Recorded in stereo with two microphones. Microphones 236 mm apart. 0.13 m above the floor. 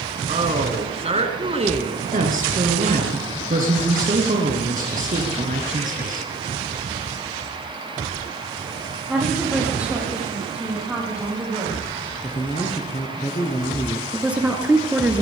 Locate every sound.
0.3 s a woman speaking: 25° right (ahead or behind), 1.8 m
2.1 s a woman speaking: 35° right (ahead or behind), 2 m
9.1 s a woman speaking: 5° right (ahead or behind), 5.5 m
12.2 s a man speaking: 25° left (ahead or behind), 2.0 m
14.1 s a woman speaking: 5° right (ahead or behind), 1.6 m